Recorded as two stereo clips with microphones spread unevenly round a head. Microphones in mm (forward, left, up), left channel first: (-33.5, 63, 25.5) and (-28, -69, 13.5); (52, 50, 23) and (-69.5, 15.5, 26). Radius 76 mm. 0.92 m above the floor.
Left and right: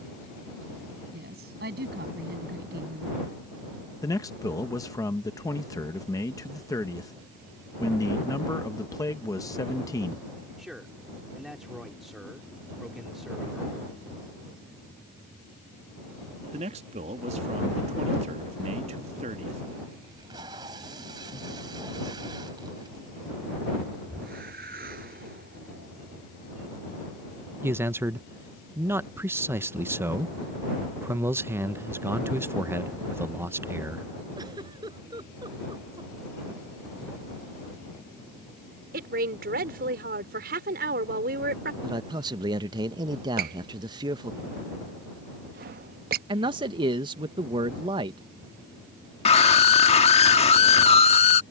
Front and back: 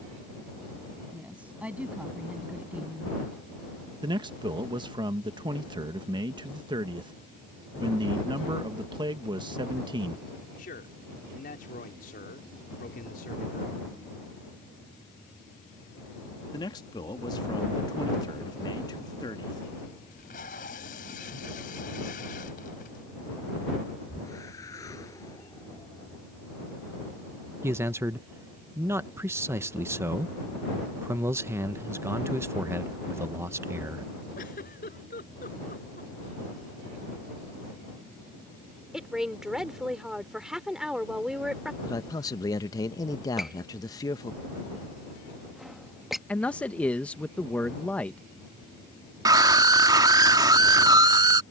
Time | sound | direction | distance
1.1 | a woman speaking | 80° right | ?
4.0 | a man speaking | 155° left | ?
10.6 | a man speaking | straight ahead | ?
16.5 | a man speaking | 45° right | ?
20.1 | tape being pulled | 20° right | ?
24.1 | a whoosh | 55° right | ?
27.6 | a man speaking | 120° right | ?
34.4 | a giggle | 20° right | ?
38.9 | a woman speaking | 80° right | ?
41.8 | a man speaking | 40° right | ?
43.4 | a squeak | 75° right | ?
46.3 | a man speaking | 60° right | ?
49.2 | a scream | 135° left | ?